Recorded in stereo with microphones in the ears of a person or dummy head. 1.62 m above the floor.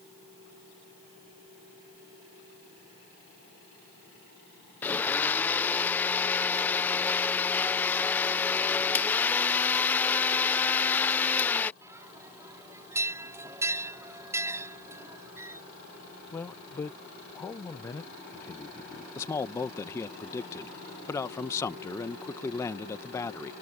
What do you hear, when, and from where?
4.8 s a blender: 10° left (ahead or behind)
11.8 s a bell: 15° right (ahead or behind)
16.3 s a man speaking: 15° left (ahead or behind)
19.1 s a man speaking: 15° left (ahead or behind)